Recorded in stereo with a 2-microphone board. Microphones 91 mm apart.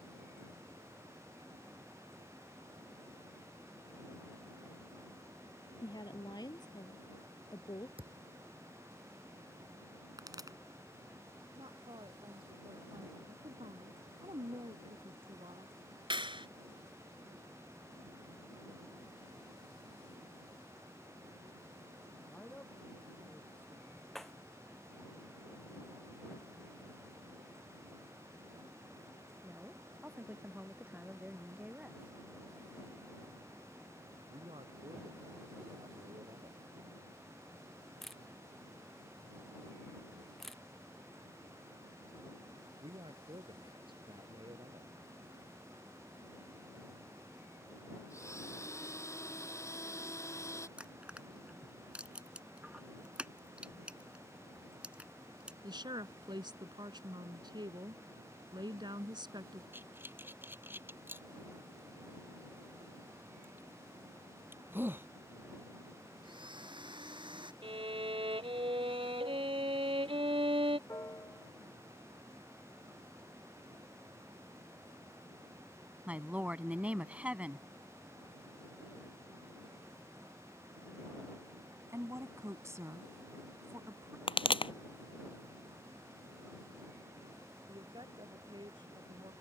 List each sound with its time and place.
5.8 s a woman speaking: 45° left (ahead or behind)
8.0 s a thud: 85° right
10.2 s a pop: 45° right (ahead or behind)
11.6 s a woman speaking: 70° right (ahead or behind)
13.4 s a woman speaking: 75° right (ahead or behind)
16.1 s a clap: 65° right (ahead or behind)
22.3 s a man speaking: 20° left (ahead or behind)
24.1 s breaking glass: centre (ahead or behind)
29.4 s a woman speaking: 15° right (ahead or behind)
34.3 s a man speaking: 70° right (ahead or behind)
38.0 s a camera shutter: centre (ahead or behind)
42.8 s a man speaking: 65° right (ahead or behind)
48.1 s a blender: 30° left (ahead or behind)
50.8 s crushing: 15° right (ahead or behind)
55.6 s a woman speaking: 55° right (ahead or behind)
59.7 s breathing: 25° right (ahead or behind)
66.2 s a blender: 60° right (ahead or behind)
67.6 s a violin: 80° right
70.9 s a piano: 35° left (ahead or behind)
76.1 s a woman speaking: 15° right (ahead or behind)
81.9 s a woman speaking: 30° right (ahead or behind)
84.3 s a pop: 75° left (ahead or behind)
87.7 s a woman speaking: 55° right (ahead or behind)